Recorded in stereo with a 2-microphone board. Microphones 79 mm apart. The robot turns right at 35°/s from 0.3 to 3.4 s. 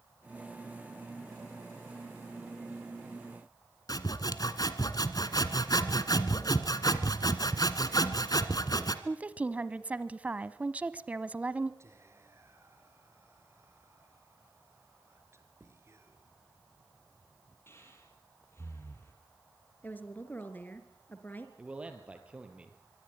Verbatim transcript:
In fifteen seventy-five, when Shakespeare was eleven... There was a little girl there, a bright... It will end by killing me.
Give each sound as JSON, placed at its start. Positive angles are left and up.
{"t": 3.9, "sound": "sawing", "side_deg": 55, "distance_m": 1.8}
{"t": 9.1, "sound": "a woman speaking", "side_deg": -20, "distance_m": 1.0}
{"t": 11.8, "sound": "whispering", "side_deg": -35, "distance_m": 3.5}
{"t": 17.7, "sound": "breathing", "side_deg": 30, "distance_m": 5.0}
{"t": 19.8, "sound": "a woman speaking", "side_deg": 20, "distance_m": 3.5}
{"t": 21.6, "sound": "a man speaking", "side_deg": -15, "distance_m": 4.0}